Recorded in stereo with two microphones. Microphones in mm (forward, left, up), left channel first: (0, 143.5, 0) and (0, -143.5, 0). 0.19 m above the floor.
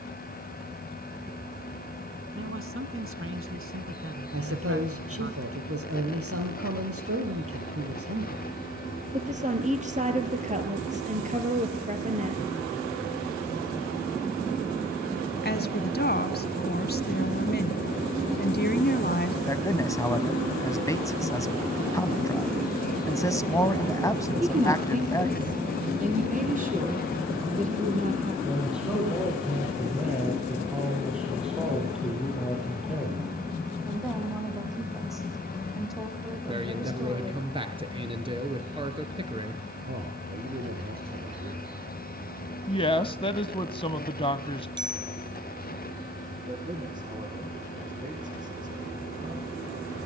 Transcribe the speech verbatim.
There was something strangely sympathetic. I suppose she thought it was only some common stone cat who was hungry. Put this on each side of the cutlets and cover with crepinette. As for the dogs, of course, there were many. Endearing their lives with their goodness, however, as Bates's says of common trout, consists more in the absence of active value. And you may be sure that you would not have when a snowball past the red is almost installed to our control. And then Monica confessed and told her about Marion never would have come back to Annandale with Arthur Pickering. Oh, are you really going to tell me? Yes, that is what some of the doctors... The goodness, however, as Bates says.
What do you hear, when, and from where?
2.4 s a man speaking: 50° right (ahead or behind), 1.8 m
4.3 s a man speaking: 50° right (ahead or behind), 4.5 m
9.1 s a woman speaking: 25° right (ahead or behind), 3.5 m
15.4 s a woman speaking: 35° left (ahead or behind), 1.8 m
19.4 s a man speaking: 10° left (ahead or behind), 1.0 m
24.4 s a woman speaking: 25° right (ahead or behind), 6.5 m
28.4 s a man speaking: 5° right (ahead or behind), 7 m
33.9 s a woman speaking: centre (ahead or behind), 7.5 m
36.5 s a man speaking: 20° right (ahead or behind), 3.5 m
39.8 s a man speaking: 30° right (ahead or behind), 3 m
42.7 s a woman speaking: 20° left (ahead or behind), 1.0 m
44.8 s a bicycle bell: 40° right (ahead or behind), 4 m
46.5 s a man speaking: 30° right (ahead or behind), 7.5 m